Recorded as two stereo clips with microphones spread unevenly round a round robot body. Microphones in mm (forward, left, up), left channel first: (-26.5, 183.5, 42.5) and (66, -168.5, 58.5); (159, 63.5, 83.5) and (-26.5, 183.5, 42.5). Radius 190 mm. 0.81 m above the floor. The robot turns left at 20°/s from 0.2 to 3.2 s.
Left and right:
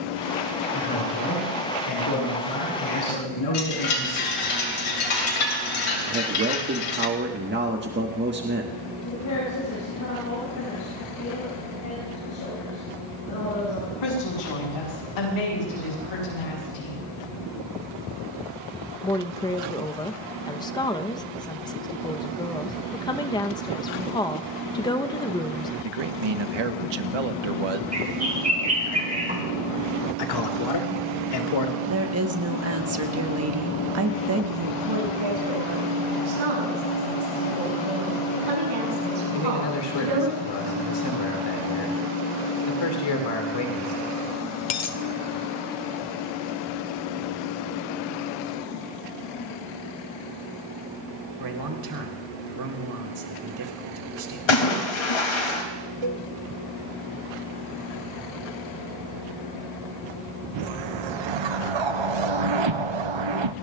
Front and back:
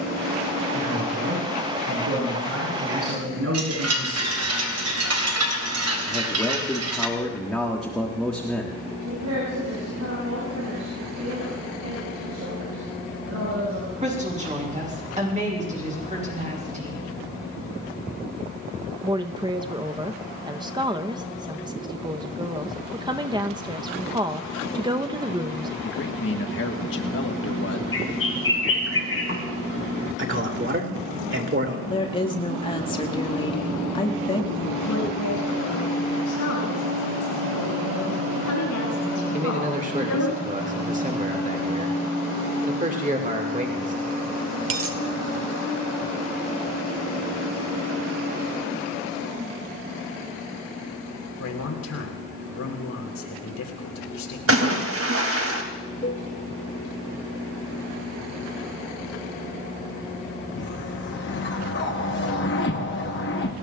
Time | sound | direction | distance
0.7 | a man speaking | straight behind | 9 m
3.5 | a chime | 135° left | 2 m
6.1 | a man speaking | 130° right | 1.3 m
9.1 | a woman speaking | 155° left | 6.5 m
14.0 | a woman speaking | 90° left | 8.5 m
19.0 | a woman speaking | 170° left | 0.8 m
25.8 | a man speaking | 85° right | 1.2 m
27.9 | a bird | 5° right | 5 m
30.2 | a man speaking | 125° left | 2.5 m
31.9 | a woman speaking | 105° right | 1.2 m
34.8 | a woman speaking | 50° right | 7.5 m
39.3 | a man speaking | 90° left | 3 m
44.7 | a dropped coin | 145° left | 0.7 m
51.4 | a man speaking | 45° right | 3.5 m
54.5 | a splash | 125° left | 3 m
56.0 | a cowbell | 95° right | 1.1 m
60.5 | a whoosh | 90° right | 0.7 m